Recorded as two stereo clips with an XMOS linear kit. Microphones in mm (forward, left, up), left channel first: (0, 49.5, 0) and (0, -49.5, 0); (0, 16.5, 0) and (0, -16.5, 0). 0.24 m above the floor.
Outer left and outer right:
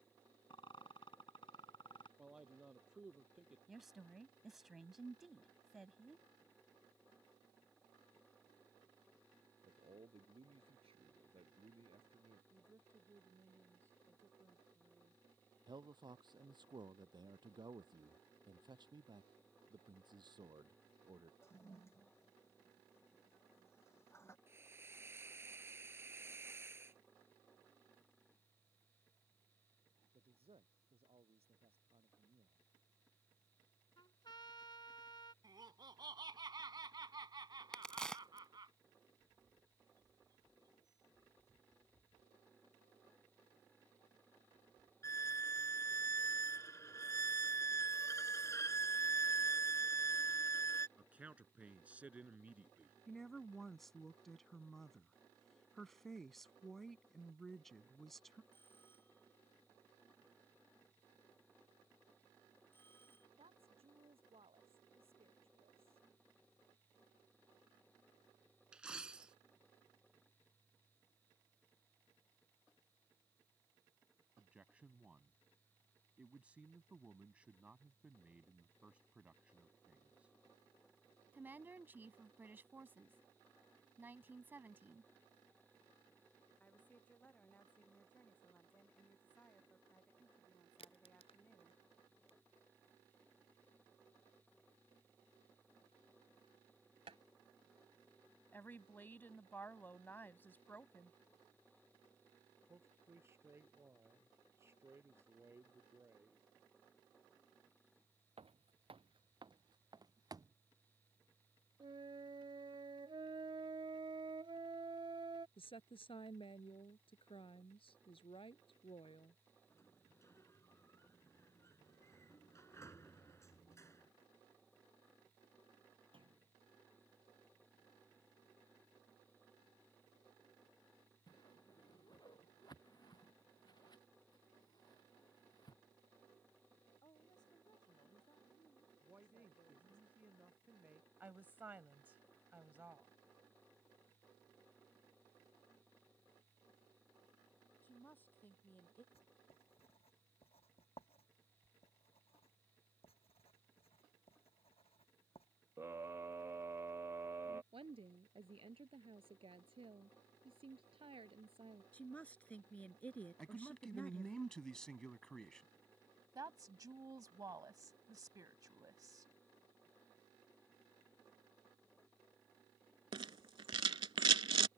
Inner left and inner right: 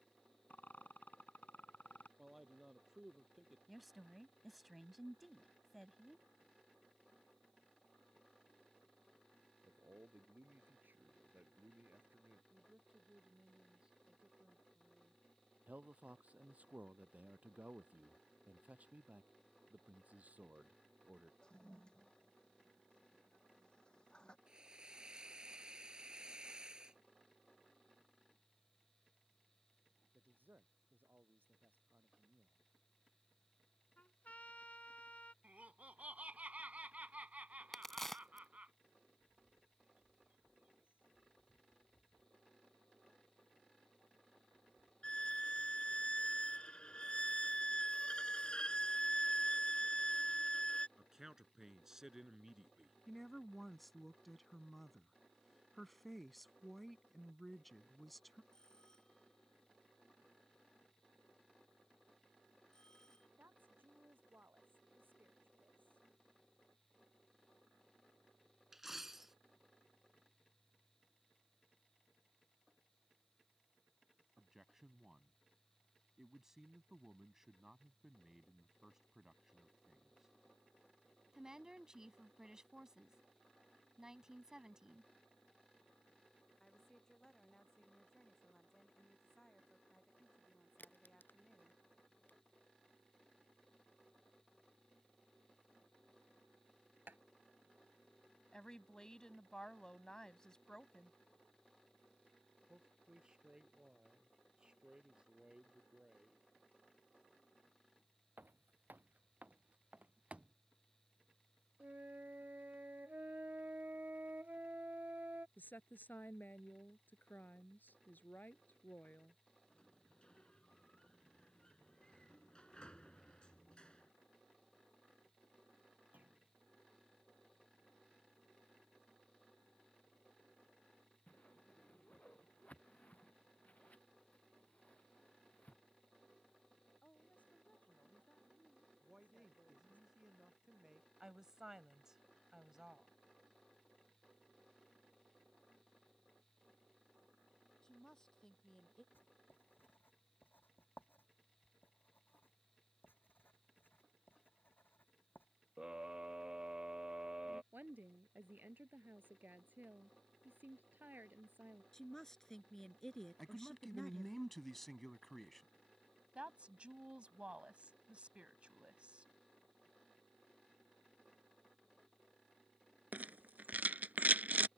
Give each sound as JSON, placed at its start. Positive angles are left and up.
{"t": 0.5, "sound": "a rattle", "side_deg": 60}
{"t": 2.2, "sound": "a man speaking", "side_deg": -10}
{"t": 3.7, "sound": "a woman speaking", "side_deg": -5}
{"t": 9.6, "sound": "a man speaking", "side_deg": -70}
{"t": 12.5, "sound": "a woman speaking", "side_deg": -25}
{"t": 15.7, "sound": "a man speaking", "side_deg": -50}
{"t": 21.4, "sound": "a toilet flushing", "side_deg": 25}
{"t": 24.5, "sound": "a hiss", "side_deg": -25}
{"t": 30.1, "sound": "a man speaking", "side_deg": -85}
{"t": 34.0, "sound": "a trumpet", "side_deg": 50}
{"t": 35.4, "sound": "laughter", "side_deg": -45}
{"t": 37.7, "sound": "a crack", "side_deg": 10}
{"t": 39.2, "sound": "a bird", "side_deg": -40}
{"t": 45.0, "sound": "a violin", "side_deg": 30}
{"t": 51.0, "sound": "a man speaking", "side_deg": -15}
{"t": 53.1, "sound": "a woman speaking", "side_deg": 5}
{"t": 58.5, "sound": "a bell", "side_deg": 20}
{"t": 63.4, "sound": "a woman speaking", "side_deg": -75}
{"t": 68.7, "sound": "a dropped coin", "side_deg": -10}
{"t": 74.4, "sound": "a man speaking", "side_deg": -15}
{"t": 81.3, "sound": "a woman speaking", "side_deg": -20}
{"t": 86.6, "sound": "a woman speaking", "side_deg": 15}
{"t": 90.8, "sound": "a crack", "side_deg": 75}
{"t": 97.1, "sound": "tapping", "side_deg": -80}
{"t": 98.5, "sound": "a woman speaking", "side_deg": 20}
{"t": 102.7, "sound": "a man speaking", "side_deg": -25}
{"t": 108.4, "sound": "footsteps", "side_deg": -75}
{"t": 111.8, "sound": "a flute", "side_deg": -60}
{"t": 115.6, "sound": "a woman speaking", "side_deg": 65}
{"t": 119.7, "sound": "a sliding door", "side_deg": 30}
{"t": 126.1, "sound": "a clunk", "side_deg": -60}
{"t": 131.3, "sound": "a whoosh", "side_deg": 45}
{"t": 137.0, "sound": "a woman speaking", "side_deg": 45}
{"t": 139.0, "sound": "a man speaking", "side_deg": -15}
{"t": 141.2, "sound": "a woman speaking", "side_deg": -20}
{"t": 147.8, "sound": "a woman speaking", "side_deg": 20}
{"t": 149.1, "sound": "writing", "side_deg": 80}
{"t": 155.8, "sound": "a scream", "side_deg": -25}
{"t": 157.7, "sound": "a woman speaking", "side_deg": -70}
{"t": 161.9, "sound": "a woman speaking", "side_deg": 15}
{"t": 163.4, "sound": "a man speaking", "side_deg": 5}
{"t": 166.3, "sound": "a woman speaking", "side_deg": -40}
{"t": 173.1, "sound": "a rattle", "side_deg": -60}